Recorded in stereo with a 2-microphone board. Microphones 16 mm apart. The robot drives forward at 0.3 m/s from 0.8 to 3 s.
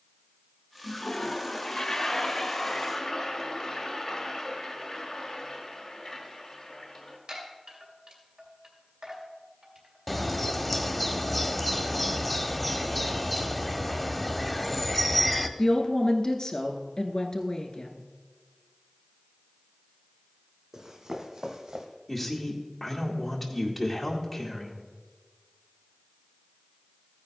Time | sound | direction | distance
0.8 | a toilet flushing | 40° left (ahead or behind) | 0.8 m
7.3 | a chime | 70° right (ahead or behind) | 2.5 m
10.1 | a bird | centre (ahead or behind) | 0.6 m
15.6 | a woman speaking | 45° left (ahead or behind) | 1.3 m
20.7 | running footsteps | 40° right (ahead or behind) | 1.6 m
22.1 | a man speaking | 5° right (ahead or behind) | 2 m